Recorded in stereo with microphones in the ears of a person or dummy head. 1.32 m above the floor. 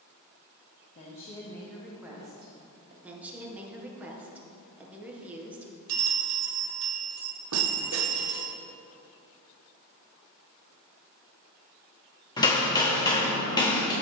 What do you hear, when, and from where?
0.9 s a woman speaking: 35° left (ahead or behind), 1.2 m; by 2.9 s 40° right (ahead or behind), 1.4 m
3.0 s a woman speaking: 5° right (ahead or behind), 1.0 m
5.9 s a bell: 85° right, 1.8 m
12.4 s hammering: 20° left (ahead or behind), 1.3 m